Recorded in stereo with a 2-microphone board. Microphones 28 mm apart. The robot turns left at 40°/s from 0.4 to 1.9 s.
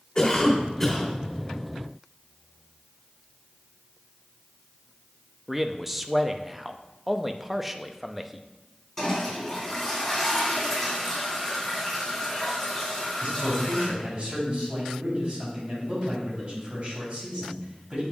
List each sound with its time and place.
0.1 s a cough: 25° left (ahead or behind), 3 m; by 1.1 s centre (ahead or behind), 3 m
5.5 s a man speaking: 15° right (ahead or behind), 0.5 m
9.0 s a toilet flushing: 5° left (ahead or behind), 3.5 m
13.2 s a man speaking: 45° right (ahead or behind), 3.5 m